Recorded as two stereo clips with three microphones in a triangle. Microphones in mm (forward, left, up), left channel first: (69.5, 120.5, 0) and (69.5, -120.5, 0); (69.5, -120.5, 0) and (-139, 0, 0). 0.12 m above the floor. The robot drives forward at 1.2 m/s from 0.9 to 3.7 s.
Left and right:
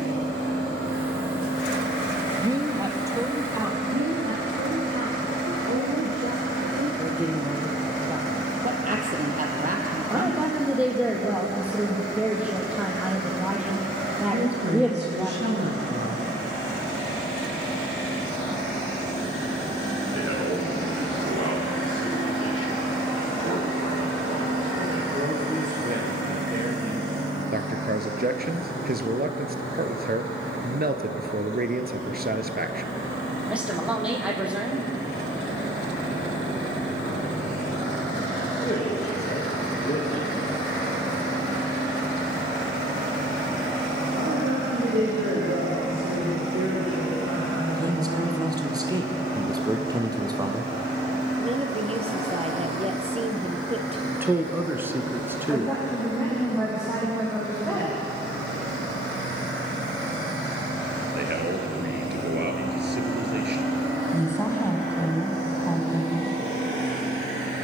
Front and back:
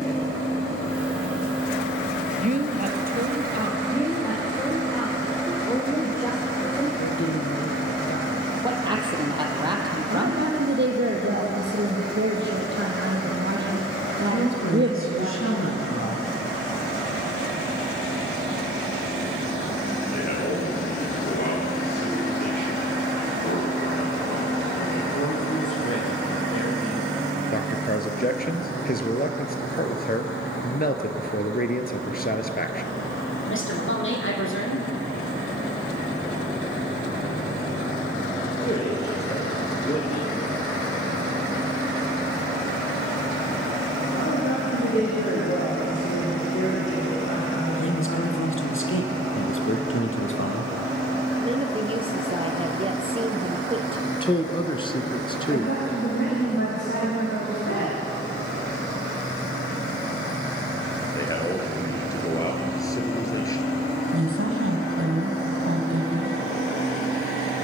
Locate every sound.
2.4 s a woman speaking: 160° right, 3 m; by 3.8 s 165° right, 4.5 m
3.9 s a woman speaking: 110° right, 4 m
7.0 s a man speaking: 10° right, 3 m
8.6 s a man speaking: 140° right, 4 m
10.1 s a woman speaking: 175° right, 4 m
14.3 s a woman speaking: 50° right, 6.5 m
20.1 s a man speaking: 75° right, 10 m
25.1 s a man speaking: 35° right, 7 m
27.5 s a man speaking: 60° right, 1.8 m
33.5 s a man speaking: 5° right, 5 m
38.6 s a man speaking: 30° left, 6.5 m
44.1 s a woman speaking: 65° right, 6 m
47.7 s a man speaking: 20° right, 3 m
51.4 s a woman speaking: 150° right, 3 m
54.1 s a man speaking: 25° right, 1.6 m
55.5 s a woman speaking: 5° right, 9.5 m
61.1 s a man speaking: 100° right, 2.5 m
64.1 s a woman speaking: 165° left, 3.5 m